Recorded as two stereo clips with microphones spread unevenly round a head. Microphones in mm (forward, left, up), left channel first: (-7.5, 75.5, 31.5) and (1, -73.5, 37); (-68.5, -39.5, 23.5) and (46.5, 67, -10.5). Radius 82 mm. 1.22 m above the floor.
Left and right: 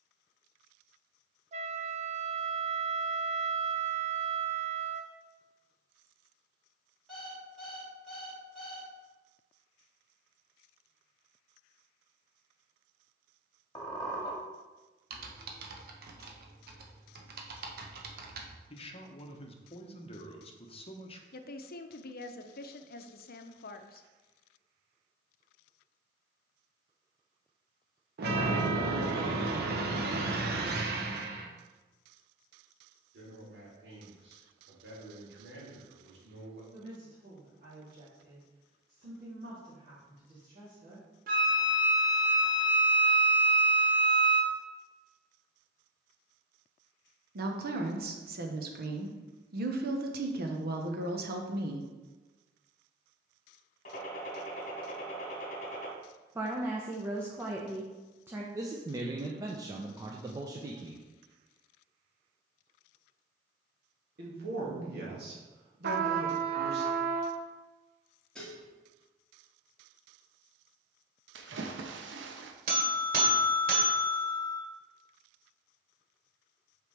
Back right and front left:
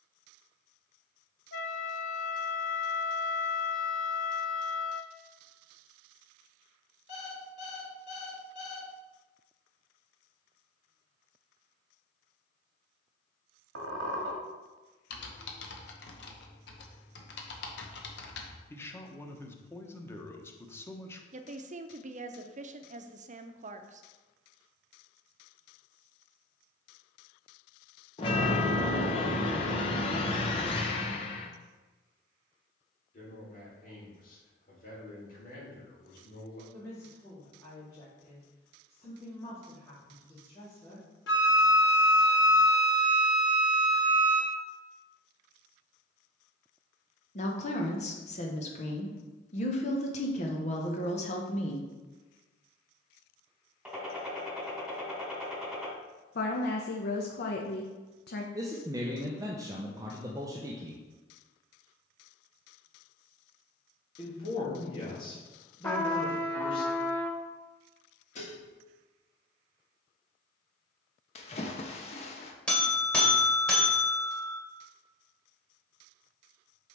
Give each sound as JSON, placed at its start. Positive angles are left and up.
{"t": 1.5, "sound": "a flute", "azimuth_deg": -130, "distance_m": 0.6}
{"t": 7.1, "sound": "an alarm clock", "azimuth_deg": 180, "distance_m": 2.5}
{"t": 13.8, "sound": "a squeak", "azimuth_deg": 25, "distance_m": 1.5}
{"t": 15.1, "sound": "typing on a keyboard", "azimuth_deg": -110, "distance_m": 1.0}
{"t": 18.7, "sound": "a man speaking", "azimuth_deg": 145, "distance_m": 1.0}
{"t": 21.3, "sound": "a woman speaking", "azimuth_deg": 80, "distance_m": 0.6}
{"t": 28.2, "sound": "a chime", "azimuth_deg": -75, "distance_m": 1.0}
{"t": 33.1, "sound": "a man speaking", "azimuth_deg": -95, "distance_m": 3.5}
{"t": 36.7, "sound": "a woman speaking", "azimuth_deg": -65, "distance_m": 3.0}
{"t": 41.3, "sound": "a flute", "azimuth_deg": -120, "distance_m": 1.5}
{"t": 47.4, "sound": "a woman speaking", "azimuth_deg": -85, "distance_m": 1.1}
{"t": 53.9, "sound": "a gunshot", "azimuth_deg": 135, "distance_m": 1.7}
{"t": 56.4, "sound": "a woman speaking", "azimuth_deg": -160, "distance_m": 0.8}
{"t": 58.5, "sound": "a man speaking", "azimuth_deg": -20, "distance_m": 0.7}
{"t": 64.2, "sound": "a man speaking", "azimuth_deg": -75, "distance_m": 2.5}
{"t": 65.8, "sound": "a trumpet", "azimuth_deg": -55, "distance_m": 0.6}
{"t": 68.3, "sound": "dishes clattering", "azimuth_deg": 180, "distance_m": 1.8}
{"t": 71.3, "sound": "a splash", "azimuth_deg": -85, "distance_m": 0.8}
{"t": 72.7, "sound": "a buzzer", "azimuth_deg": -60, "distance_m": 1.5}